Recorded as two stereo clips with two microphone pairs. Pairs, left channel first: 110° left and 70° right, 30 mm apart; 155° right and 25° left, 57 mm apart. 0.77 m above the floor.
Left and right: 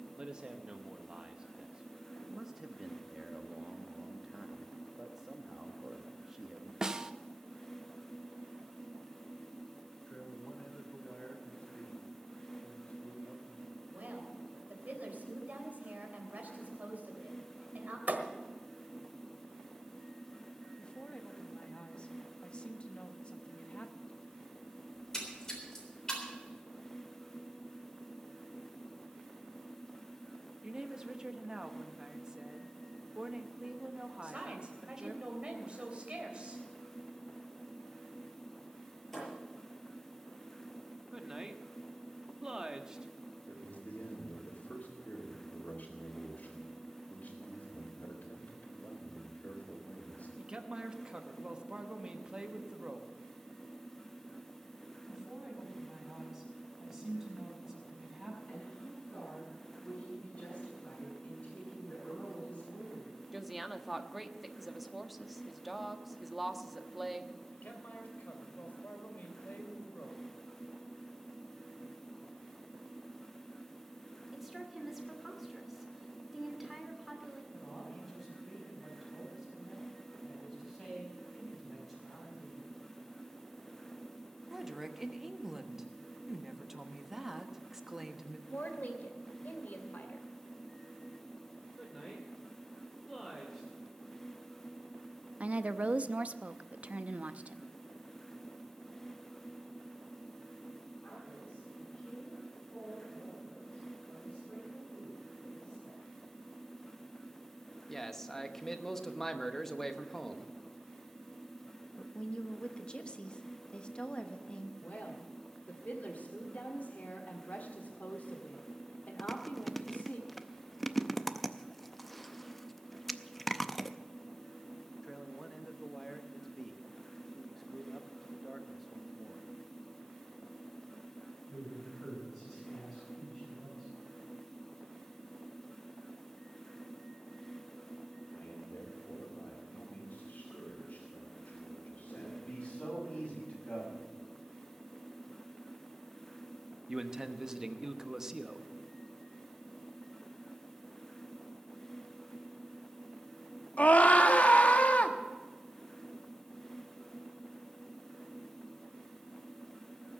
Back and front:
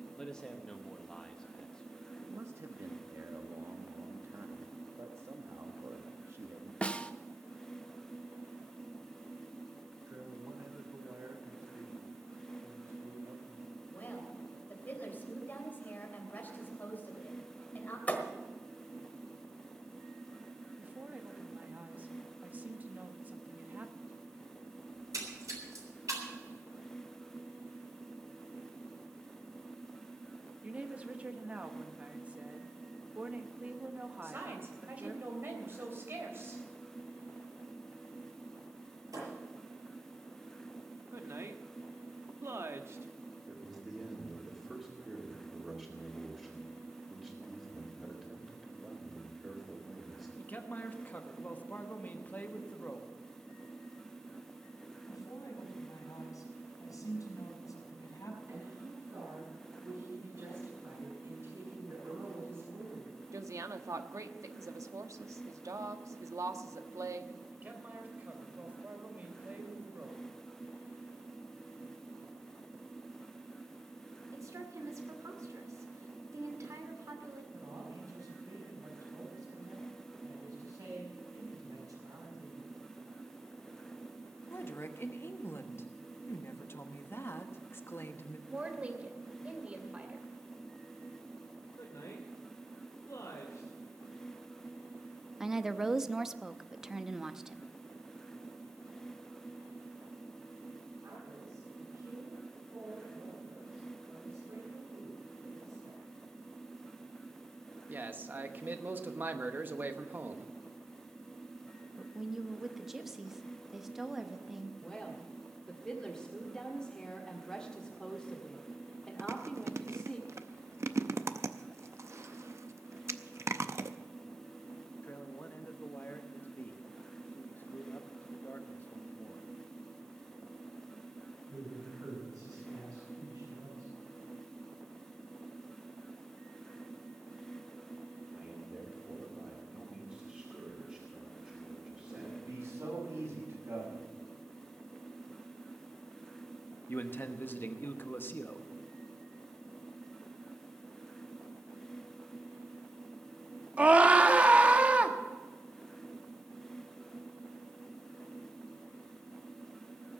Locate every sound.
0.2 s a man speaking: 90° right, 0.8 m
2.2 s a man speaking: straight ahead, 0.8 m
6.8 s a snare drum: 115° right, 0.6 m
10.1 s a man speaking: 60° left, 3 m
13.9 s a woman speaking: 95° right, 3.5 m
18.1 s a thud: 90° right, 1.4 m
20.8 s a woman speaking: 75° left, 1.2 m
24.9 s a splash: 40° left, 3.5 m
30.6 s a woman speaking: 20° right, 1.0 m
34.2 s a woman speaking: 20° right, 3.5 m
39.1 s a thud: 25° left, 6.5 m
41.1 s a woman speaking: 5° right, 1.2 m
43.5 s a man speaking: 105° left, 2 m
50.4 s a man speaking: 115° right, 1.2 m
55.1 s a woman speaking: 140° right, 5 m
58.5 s a woman speaking: 50° left, 7.5 m
63.3 s a woman speaking: 15° left, 0.9 m
67.5 s a man speaking: 85° left, 3.5 m
74.3 s a woman speaking: 15° left, 2.5 m
77.5 s a man speaking: 20° left, 5 m
84.5 s a woman speaking: 145° right, 1.2 m
88.5 s a woman speaking: 95° left, 2.5 m
91.8 s a woman speaking: 175° right, 2.5 m
95.4 s a woman speaking: 55° right, 0.6 m
101.0 s a woman speaking: 60° left, 7.5 m
107.9 s a man speaking: 40° left, 0.9 m
112.0 s a woman speaking: 110° left, 1.1 m
114.8 s a woman speaking: 125° left, 1.5 m
119.2 s chewing: 25° left, 0.5 m
125.0 s a man speaking: 170° right, 1.1 m
131.5 s a man speaking: 20° left, 8.5 m
138.3 s a man speaking: 95° left, 2.5 m
142.1 s a man speaking: 55° left, 6.5 m
146.9 s a man speaking: 135° right, 0.9 m
153.8 s a scream: 90° left, 1.3 m